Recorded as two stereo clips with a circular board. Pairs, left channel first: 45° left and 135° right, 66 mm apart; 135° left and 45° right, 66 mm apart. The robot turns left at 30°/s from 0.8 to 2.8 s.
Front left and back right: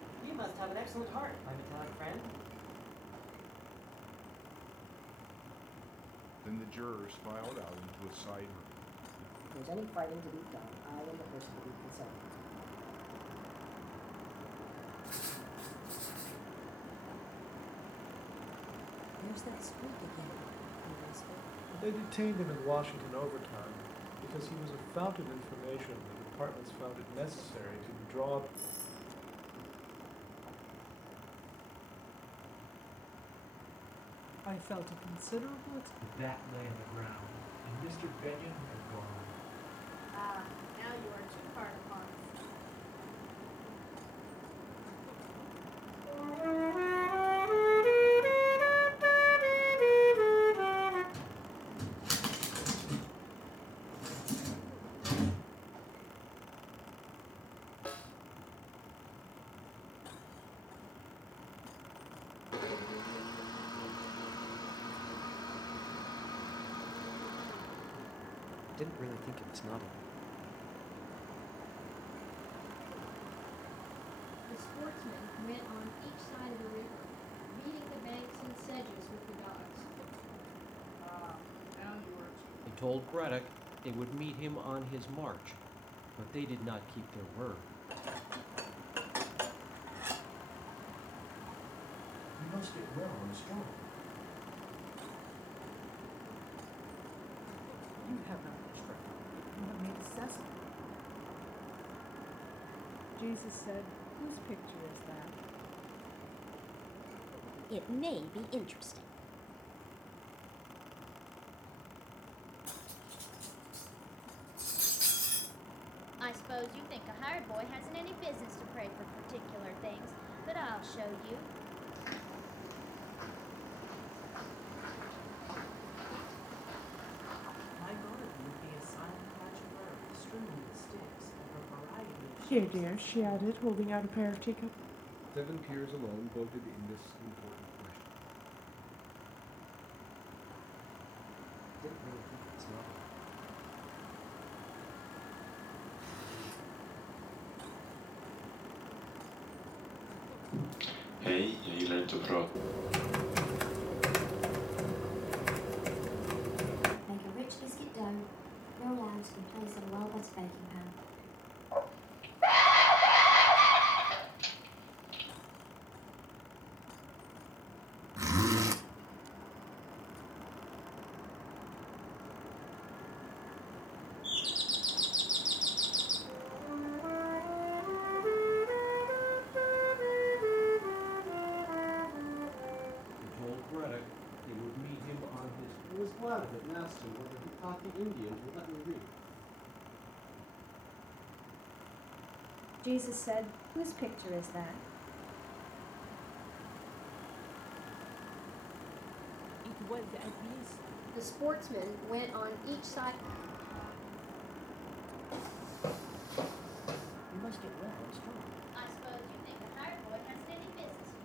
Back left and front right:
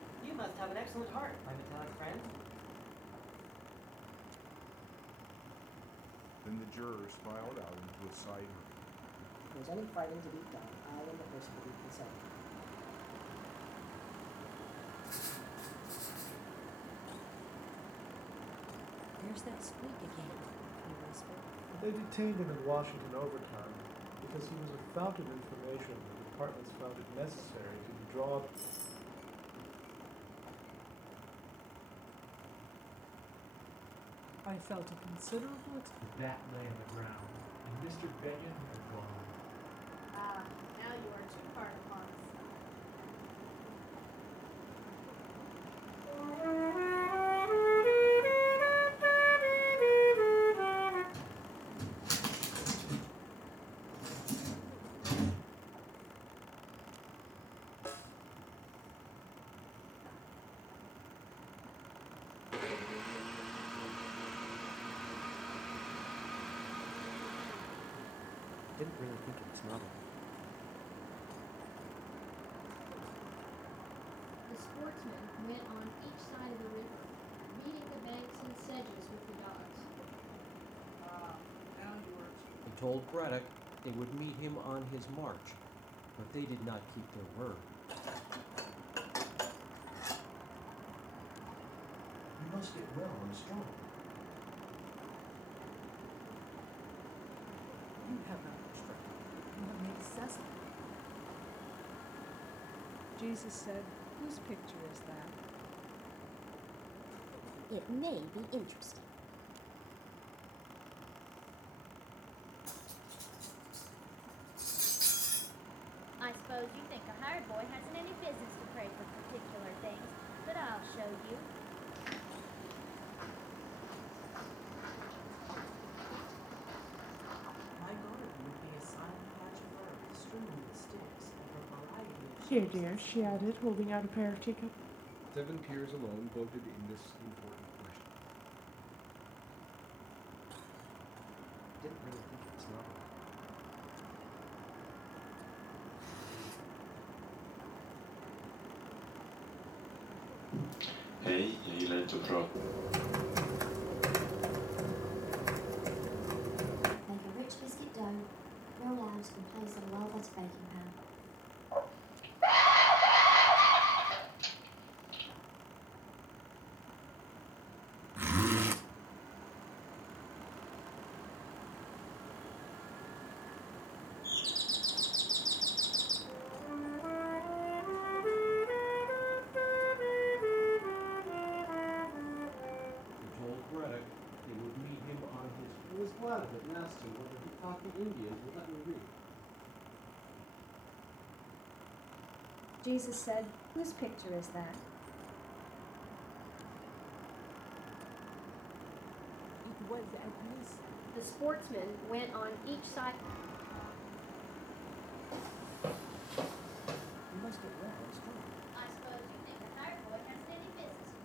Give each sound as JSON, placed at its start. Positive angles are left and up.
{"t": 0.2, "sound": "a man speaking", "azimuth_deg": -155, "distance_m": 2.5}
{"t": 6.4, "sound": "a man speaking", "azimuth_deg": 155, "distance_m": 0.7}
{"t": 9.4, "sound": "a man speaking", "azimuth_deg": 160, "distance_m": 1.6}
{"t": 15.0, "sound": "writing", "azimuth_deg": 120, "distance_m": 2.5}
{"t": 19.2, "sound": "a woman speaking", "azimuth_deg": 35, "distance_m": 0.9}
{"t": 21.7, "sound": "a man speaking", "azimuth_deg": -45, "distance_m": 1.6}
{"t": 28.6, "sound": "a doorbell", "azimuth_deg": -120, "distance_m": 1.4}
{"t": 34.5, "sound": "a woman speaking", "azimuth_deg": -5, "distance_m": 0.9}
{"t": 36.0, "sound": "a man speaking", "azimuth_deg": 110, "distance_m": 7.0}
{"t": 40.1, "sound": "a woman speaking", "azimuth_deg": 115, "distance_m": 3.0}
{"t": 46.1, "sound": "a flute", "azimuth_deg": 125, "distance_m": 1.1}
{"t": 51.1, "sound": "a cupboard door", "azimuth_deg": 130, "distance_m": 4.0}
{"t": 57.9, "sound": "a snare drum", "azimuth_deg": 105, "distance_m": 0.6}
{"t": 62.5, "sound": "a blender", "azimuth_deg": 50, "distance_m": 0.7}
{"t": 68.7, "sound": "a man speaking", "azimuth_deg": -45, "distance_m": 0.5}
{"t": 74.5, "sound": "a woman speaking", "azimuth_deg": 120, "distance_m": 7.0}
{"t": 81.0, "sound": "a woman speaking", "azimuth_deg": 90, "distance_m": 6.0}
{"t": 82.7, "sound": "a man speaking", "azimuth_deg": 155, "distance_m": 1.0}
{"t": 87.9, "sound": "dishes clattering", "azimuth_deg": 170, "distance_m": 0.8}
{"t": 92.4, "sound": "a man speaking", "azimuth_deg": 100, "distance_m": 4.0}
{"t": 98.0, "sound": "a man speaking", "azimuth_deg": -80, "distance_m": 1.2}
{"t": 103.2, "sound": "a woman speaking", "azimuth_deg": 40, "distance_m": 0.6}
{"t": 107.7, "sound": "a woman speaking", "azimuth_deg": -40, "distance_m": 0.7}
{"t": 112.7, "sound": "cutlery clinking", "azimuth_deg": 110, "distance_m": 5.0}
{"t": 116.2, "sound": "a woman speaking", "azimuth_deg": -55, "distance_m": 0.9}
{"t": 122.0, "sound": "footsteps", "azimuth_deg": 40, "distance_m": 1.1}
{"t": 127.8, "sound": "a woman speaking", "azimuth_deg": 120, "distance_m": 3.0}
{"t": 132.5, "sound": "a woman speaking", "azimuth_deg": 90, "distance_m": 0.7}
{"t": 135.3, "sound": "a man speaking", "azimuth_deg": -125, "distance_m": 1.0}
{"t": 141.8, "sound": "a man speaking", "azimuth_deg": -115, "distance_m": 1.3}
{"t": 146.0, "sound": "a zipper", "azimuth_deg": 115, "distance_m": 4.5}
{"t": 150.5, "sound": "singing", "azimuth_deg": 125, "distance_m": 2.5}
{"t": 152.6, "sound": "typing on a keyboard", "azimuth_deg": -50, "distance_m": 0.8}
{"t": 157.1, "sound": "a woman speaking", "azimuth_deg": -15, "distance_m": 2.0}
{"t": 161.7, "sound": "a scream", "azimuth_deg": 95, "distance_m": 7.0}
{"t": 168.2, "sound": "a zipper", "azimuth_deg": -100, "distance_m": 1.0}
{"t": 174.2, "sound": "a doorbell", "azimuth_deg": -60, "distance_m": 1.5}
{"t": 176.3, "sound": "a flute", "azimuth_deg": -165, "distance_m": 1.2}
{"t": 183.2, "sound": "a man speaking", "azimuth_deg": 100, "distance_m": 1.5}
{"t": 185.9, "sound": "a man speaking", "azimuth_deg": 105, "distance_m": 5.5}
{"t": 192.8, "sound": "a woman speaking", "azimuth_deg": 170, "distance_m": 1.3}
{"t": 199.6, "sound": "a woman speaking", "azimuth_deg": 120, "distance_m": 0.8}
{"t": 201.1, "sound": "a woman speaking", "azimuth_deg": -165, "distance_m": 1.7}
{"t": 203.2, "sound": "a chime", "azimuth_deg": 100, "distance_m": 5.5}
{"t": 205.3, "sound": "footsteps", "azimuth_deg": -10, "distance_m": 1.9}
{"t": 207.3, "sound": "a man speaking", "azimuth_deg": 120, "distance_m": 1.3}
{"t": 208.7, "sound": "a woman speaking", "azimuth_deg": 115, "distance_m": 5.5}